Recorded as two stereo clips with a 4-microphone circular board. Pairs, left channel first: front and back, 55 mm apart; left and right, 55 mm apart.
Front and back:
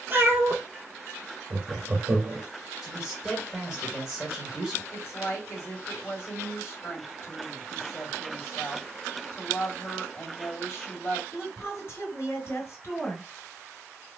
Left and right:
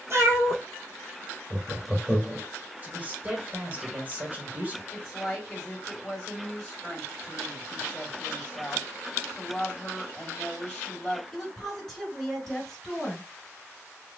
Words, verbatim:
To be steadfast against such inducement. It's like as if it was a new strength to me, he said to himself, to love her and know as she loved. It was positively at death's door.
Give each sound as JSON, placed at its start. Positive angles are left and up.
{"t": 0.1, "sound": "a cat meowing", "azimuth_deg": -130, "distance_m": 1.0}
{"t": 1.5, "sound": "laughter", "azimuth_deg": -175, "distance_m": 0.9}
{"t": 2.8, "sound": "a man speaking", "azimuth_deg": -110, "distance_m": 1.4}
{"t": 4.9, "sound": "a woman speaking", "azimuth_deg": 25, "distance_m": 2.0}
{"t": 11.3, "sound": "a woman speaking", "azimuth_deg": 10, "distance_m": 2.5}